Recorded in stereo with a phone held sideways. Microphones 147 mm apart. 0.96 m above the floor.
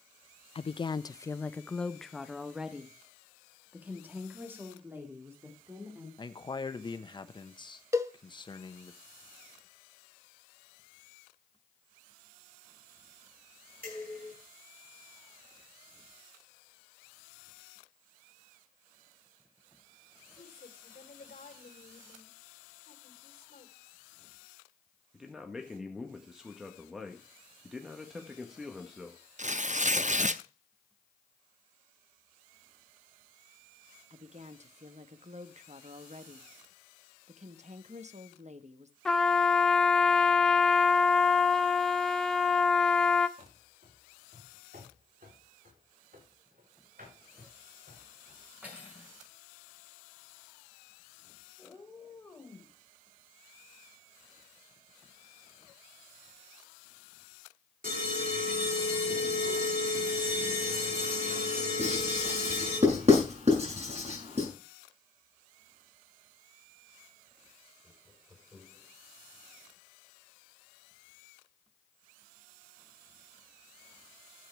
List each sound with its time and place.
0.6 s a woman speaking: 40° left (ahead or behind), 0.5 m; by 6.1 s 15° right (ahead or behind), 3 m
6.2 s a man speaking: 30° left (ahead or behind), 1.0 m
7.9 s a cowbell: 20° right (ahead or behind), 0.6 m
13.8 s dishes clattering: 85° right, 8 m
20.4 s a woman speaking: 85° left, 3 m
25.1 s a man speaking: 5° right (ahead or behind), 1.4 m
29.4 s tearing paper: 55° right (ahead or behind), 0.6 m
34.1 s a woman speaking: 50° right (ahead or behind), 1.1 m
39.0 s a trumpet: 5° left (ahead or behind), 0.7 m
43.4 s running footsteps: 75° right (ahead or behind), 4 m; by 48.5 s 80° right, 8.5 m
48.6 s cutlery clinking: 10° right (ahead or behind), 5 m
51.6 s a cat meowing: 10° left (ahead or behind), 2.5 m
57.8 s an alarm: 85° right, 7.5 m
61.8 s writing: 50° right (ahead or behind), 7.5 m
67.8 s laughter: 5° right (ahead or behind), 3.5 m